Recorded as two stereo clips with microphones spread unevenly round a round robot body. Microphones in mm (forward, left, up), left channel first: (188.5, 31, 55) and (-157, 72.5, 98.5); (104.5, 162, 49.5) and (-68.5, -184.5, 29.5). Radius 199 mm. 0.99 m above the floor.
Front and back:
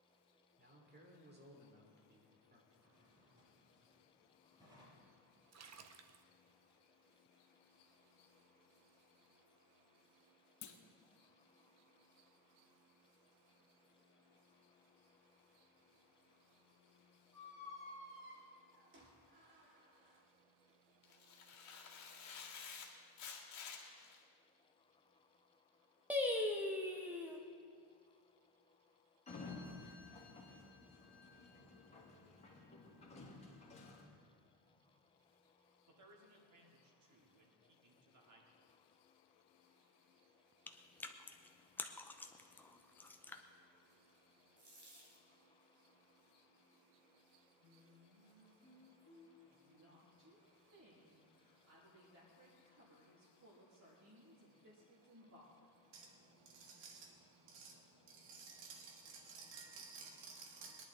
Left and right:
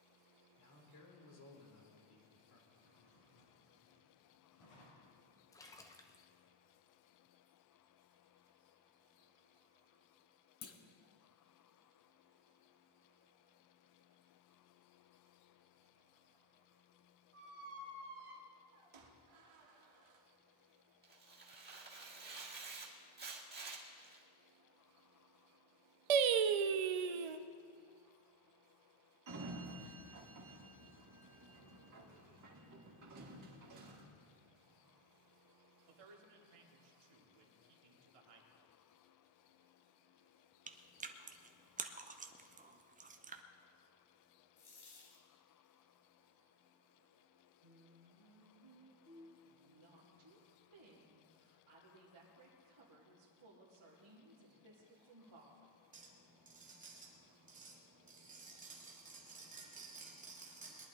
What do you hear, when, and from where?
0.6 s a man speaking: 110° left, 3 m
2.7 s a drawer: 95° left, 5.5 m
5.5 s a splash: 145° left, 0.9 m
10.6 s a clunk: 10° left, 1.2 m
17.3 s a squeak: 125° right, 1.6 m
21.0 s tearing paper: 50° right, 1.8 m
26.1 s singing: 100° right, 0.7 m
29.3 s a sliding door: 75° right, 2.0 m
35.9 s a man speaking: 140° right, 2.0 m
40.7 s chewing: 75° right, 0.8 m
44.6 s a dropped coin: 115° left, 3.5 m
47.6 s singing: 125° right, 3 m
49.4 s a woman speaking: 140° right, 2.5 m
55.9 s a clink: 175° left, 1.6 m